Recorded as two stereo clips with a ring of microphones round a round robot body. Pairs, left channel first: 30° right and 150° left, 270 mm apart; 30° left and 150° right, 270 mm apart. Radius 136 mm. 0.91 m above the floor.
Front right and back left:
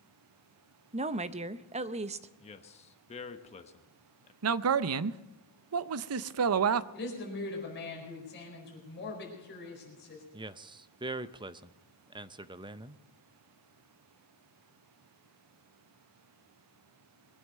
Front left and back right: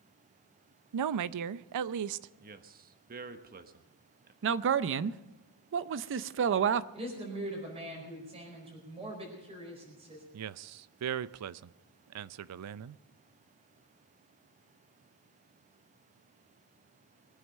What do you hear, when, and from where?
0.9 s a woman speaking: 145° right, 0.6 m
2.4 s a man speaking: 95° right, 1.2 m
4.4 s a man speaking: 170° left, 0.6 m
6.9 s a woman speaking: 80° right, 4.5 m
10.3 s a man speaking: 140° right, 0.5 m